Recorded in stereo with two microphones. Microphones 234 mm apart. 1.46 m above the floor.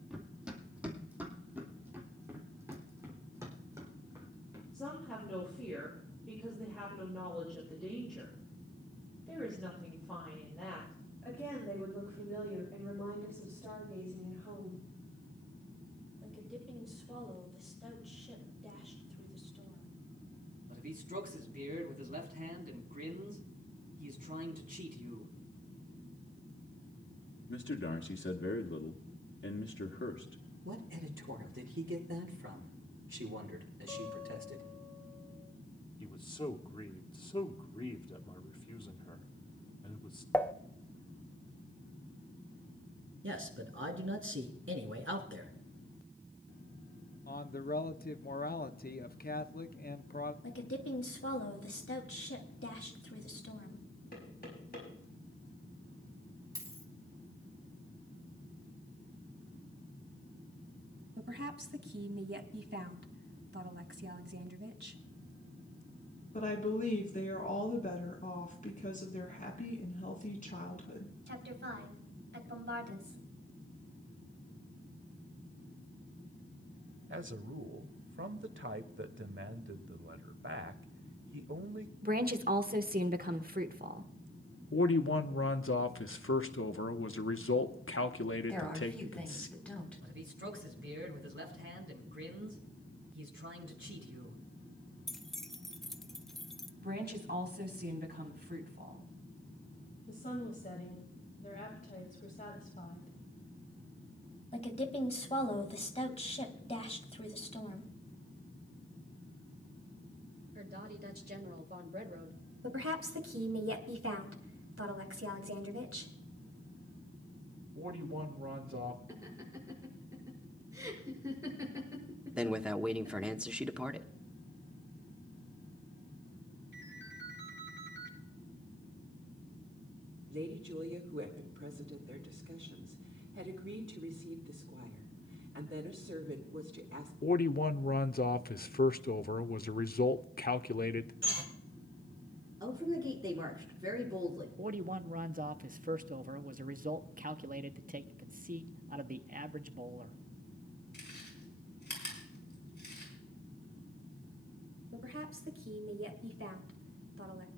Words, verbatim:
Some have no fear because they have no knowledge of the danger. There is nothing fine in that. Again, they would look familiar and remind us of stargazing at home. Like a dipping swallow, the stout ship dashed through the storm. But if he strokes his beard with his left hand and grins, he is trying to cheat you. Mister Darcy said very little, and Mister Hurst. What editorial did he get that from? She wondered as she protested. He was so grieved, so grieved at my refusing her, and it was... Yes, but I do not see any way out there. On the relative morality of Catholic and Protestant... Like a dipping swallow, the stout ship dashed through the storm. But perhaps the key may yet be found, thought Alexei Alexandrovich. But I believe they are all the better off because of their happy and healthy childhood. Chapter five. At Bombardas. As a rule, from the type that demanded the letter back, he only... Branches also soon become fruitful. forty-one runs off his first over was a result calculated there to take... There are few things that don't. But if he strokes his beard with his left hand and grins, he is trying to cheat you. Branches also soon become fruitful. The sun was setting. Their appetites were satisfied. Like a dipping swallow, the stout ship dashed through the storm. Her doughty Dutch general, von Bredrode. But perhaps the key may yet be found, thought Alexei Alexandrovich. forty-one runs off. Then, without waiting for an answer, she departed. Lady Julia, who had been present at their discussions, had agreed to receive the squire, and then a servant was to ask... forty-one runs off his first over was a result calculated... Out from the gate they marched, very boldly. forty-one runs off his first over was a result calculated to take the conceit out of the average bowler. But perhaps the key may yet be found, thought Alexei.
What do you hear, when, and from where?
0.1 s running footsteps: centre (ahead or behind), 2 m; by 4.6 s 15° right (ahead or behind), 5 m
4.7 s a woman speaking: centre (ahead or behind), 6.5 m
11.2 s a woman speaking: 5° left (ahead or behind), 8 m
16.2 s a woman speaking: centre (ahead or behind), 8 m
20.7 s a man speaking: 40° right (ahead or behind), 3.5 m
27.5 s a man speaking: 55° left (ahead or behind), 1.0 m
30.6 s a man speaking: 60° right (ahead or behind), 5 m
33.9 s a guitar: 5° left (ahead or behind), 4.5 m
36.0 s a man speaking: 20° left (ahead or behind), 1.1 m
40.3 s dishes clattering: 10° left (ahead or behind), 0.7 m
43.2 s a man speaking: 60° right (ahead or behind), 3 m
47.3 s a man speaking: 40° left (ahead or behind), 0.6 m
50.4 s a woman speaking: 65° left (ahead or behind), 2.5 m
54.1 s knocking: 40° left (ahead or behind), 5.5 m
56.5 s a dropped coin: 15° right (ahead or behind), 2.5 m
61.2 s a woman speaking: 50° right (ahead or behind), 2.0 m
66.3 s a woman speaking: 35° left (ahead or behind), 4.5 m
71.3 s a woman speaking: 55° right (ahead or behind), 3.5 m
77.1 s a man speaking: 55° right (ahead or behind), 1.1 m
82.0 s a woman speaking: 40° right (ahead or behind), 1.2 m
84.7 s a man speaking: 60° left (ahead or behind), 0.9 m
88.5 s a woman speaking: 5° left (ahead or behind), 3.5 m
90.0 s a man speaking: 55° right (ahead or behind), 5 m
95.1 s keys jangling: centre (ahead or behind), 0.7 m
96.8 s a woman speaking: 45° right (ahead or behind), 4 m
100.1 s a woman speaking: 35° left (ahead or behind), 2 m
104.5 s a woman speaking: 25° left (ahead or behind), 1.9 m
110.5 s a woman speaking: 40° right (ahead or behind), 2 m
112.6 s a woman speaking: 75° right (ahead or behind), 3 m
117.8 s a man speaking: 60° right (ahead or behind), 2.5 m
119.1 s laughter: 15° right (ahead or behind), 5.5 m
122.3 s a man speaking: 5° right (ahead or behind), 0.7 m
126.7 s a ringtone: 55° right (ahead or behind), 9 m
130.3 s a woman speaking: 55° right (ahead or behind), 3 m
137.2 s a man speaking: 40° left (ahead or behind), 0.6 m
141.2 s a bird: 55° right (ahead or behind), 4 m
142.6 s a woman speaking: 15° right (ahead or behind), 5 m
144.6 s a man speaking: 35° right (ahead or behind), 0.6 m
150.9 s chewing: 45° left (ahead or behind), 4.5 m
154.9 s a woman speaking: 60° right (ahead or behind), 1.7 m